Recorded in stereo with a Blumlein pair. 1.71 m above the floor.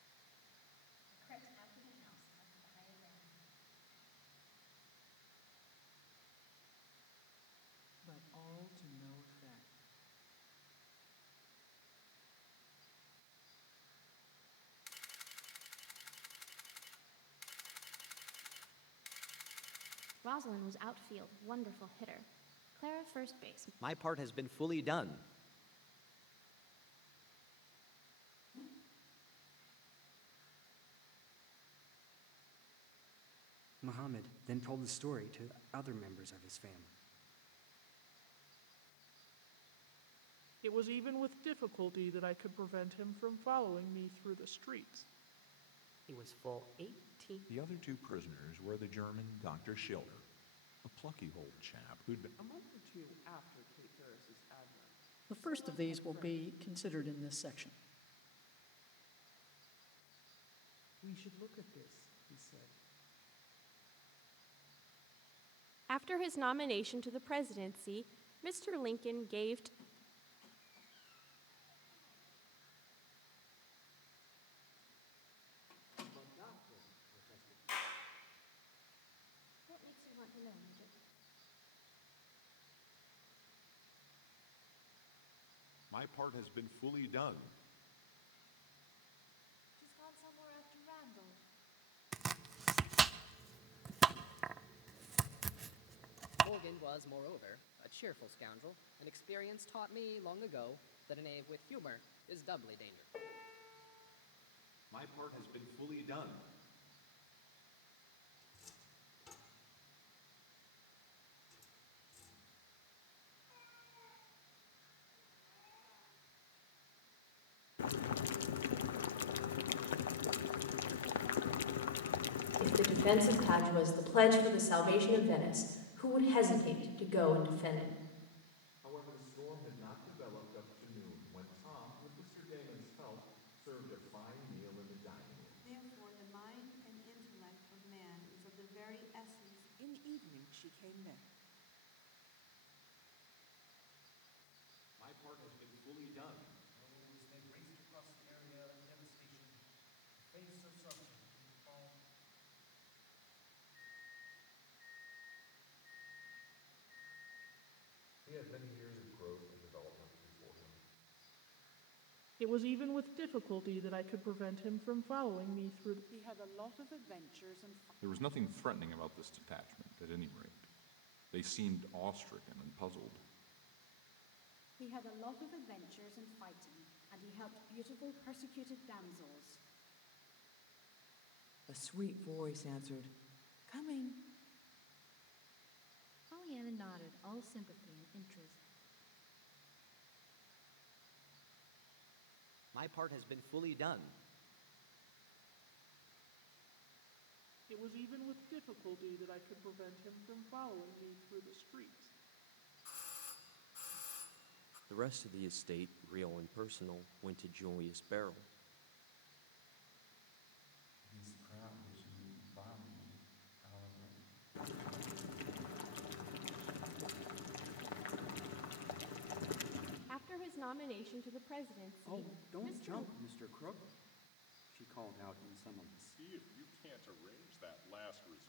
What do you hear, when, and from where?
1.1 s a woman speaking: 50° left, 10 m
8.0 s a woman speaking: 35° left, 2.5 m
14.9 s a camera shutter: 20° left, 1.9 m
20.2 s a woman speaking: 45° right, 0.9 m
23.8 s a man speaking: 10° left, 0.8 m
28.5 s a whoosh: 35° left, 2.5 m
33.8 s a man speaking: 30° right, 1.2 m
40.6 s a woman speaking: 60° right, 0.5 m
46.1 s a man speaking: 15° right, 1.4 m
47.5 s a man speaking: 50° left, 0.9 m
52.4 s a woman speaking: 50° left, 2.0 m
55.3 s a man speaking: 10° left, 1.5 m
61.0 s a woman speaking: 45° left, 1.2 m
65.9 s a woman speaking: 10° right, 0.5 m
69.8 s a squeak: 40° left, 1.9 m
76.1 s a man speaking: 45° left, 6 m
77.7 s a clap: 55° left, 8.5 m
79.7 s a woman speaking: 60° left, 2.5 m
85.9 s a man speaking: 65° left, 0.7 m
89.8 s a woman speaking: 50° left, 3 m
92.1 s chopping: 15° right, 0.6 m
96.4 s a man speaking: 60° left, 0.5 m
103.1 s a piano: 30° left, 4.5 m
104.9 s a man speaking: 60° left, 2.5 m
108.4 s a cupboard door: 25° left, 3 m
113.4 s a cat meowing: 55° left, 7.5 m
117.8 s boiling: 60° left, 0.8 m
122.6 s a woman speaking: 60° left, 7 m
128.8 s a man speaking: 55° left, 5 m
135.6 s a woman speaking: 30° left, 5 m
139.8 s a woman speaking: 50° right, 1.1 m
145.0 s a man speaking: 55° left, 5.5 m
146.8 s a man speaking: 50° left, 8 m
150.9 s frying: 50° left, 4 m
153.7 s a microwave: 45° left, 7.5 m
158.3 s a man speaking: 45° left, 9 m
162.4 s a woman speaking: 35° right, 0.9 m
166.1 s a woman speaking: 10° right, 1.3 m
168.0 s a man speaking: 50° right, 0.8 m
174.8 s a woman speaking: 45° left, 4 m
181.7 s a woman speaking: 25° left, 1.7 m
186.3 s a woman speaking: 10° left, 1.5 m
192.7 s a man speaking: 65° right, 0.6 m
197.7 s a woman speaking: 50° right, 1.1 m
202.8 s a doorbell: 50° left, 2 m
204.9 s a man speaking: 55° right, 0.5 m
211.0 s a man speaking: 50° left, 7.5 m
214.6 s boiling: 60° left, 1.9 m
220.1 s a woman speaking: 10° left, 1.5 m
222.1 s a man speaking: 25° left, 2.5 m
226.0 s a man speaking: 30° left, 2.5 m